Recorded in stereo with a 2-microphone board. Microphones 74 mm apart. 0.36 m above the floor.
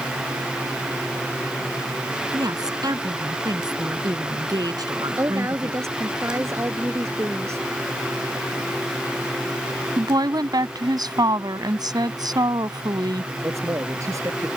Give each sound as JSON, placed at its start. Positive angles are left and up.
{"t": 2.3, "sound": "a woman speaking", "side_deg": -60}
{"t": 5.2, "sound": "a woman speaking", "side_deg": -40}
{"t": 10.0, "sound": "a woman speaking", "side_deg": -70}
{"t": 13.4, "sound": "a man speaking", "side_deg": -45}